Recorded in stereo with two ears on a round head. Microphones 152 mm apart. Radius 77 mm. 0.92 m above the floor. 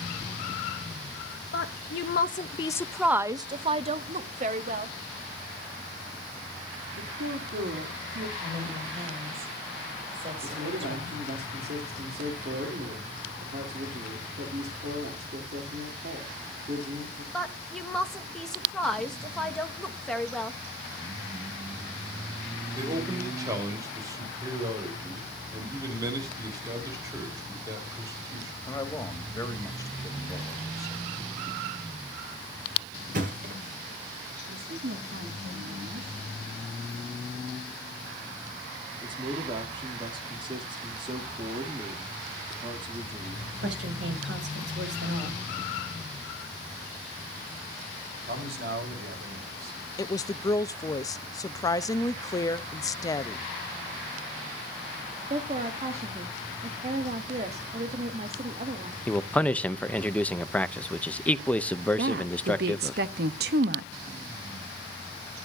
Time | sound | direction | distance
1.5 | a woman speaking | 70° left (ahead or behind) | 0.9 m
7.0 | a woman speaking | 75° right (ahead or behind) | 3 m
8.4 | a woman speaking | 35° right (ahead or behind) | 3.5 m
10.4 | a man speaking | 60° right (ahead or behind) | 3 m
17.3 | a woman speaking | 5° left (ahead or behind) | 1.3 m
22.8 | a man speaking | 20° right (ahead or behind) | 4 m
28.7 | a man speaking | 20° left (ahead or behind) | 1.7 m
33.1 | a thud | 50° right (ahead or behind) | 3.5 m
34.5 | a woman speaking | 65° right (ahead or behind) | 1.9 m
39.0 | a man speaking | 30° right (ahead or behind) | 2.5 m
43.6 | a woman speaking | 70° right (ahead or behind) | 6 m
48.3 | a man speaking | 60° right (ahead or behind) | 4 m
50.0 | a woman speaking | 20° left (ahead or behind) | 0.6 m
55.3 | a woman speaking | 40° right (ahead or behind) | 1.2 m
59.1 | a man speaking | 10° left (ahead or behind) | 0.6 m
62.0 | a woman speaking | 60° right (ahead or behind) | 0.9 m